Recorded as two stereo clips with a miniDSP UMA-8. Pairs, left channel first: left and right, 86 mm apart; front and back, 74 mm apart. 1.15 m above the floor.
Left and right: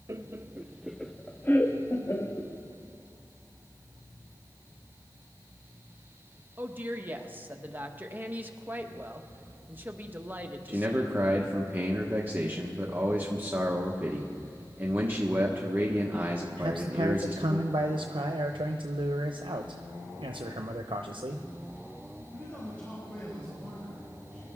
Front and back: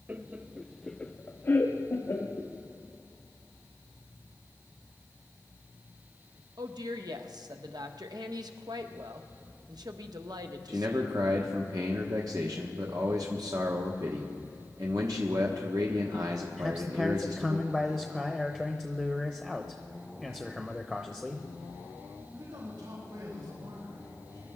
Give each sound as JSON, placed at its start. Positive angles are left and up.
{"t": 0.1, "sound": "laughter", "azimuth_deg": -125, "distance_m": 0.8}
{"t": 6.6, "sound": "a woman speaking", "azimuth_deg": -155, "distance_m": 1.2}
{"t": 10.7, "sound": "a man speaking", "azimuth_deg": -155, "distance_m": 1.2}
{"t": 16.6, "sound": "a man speaking", "azimuth_deg": -95, "distance_m": 0.8}
{"t": 22.3, "sound": "a man speaking", "azimuth_deg": 165, "distance_m": 5.5}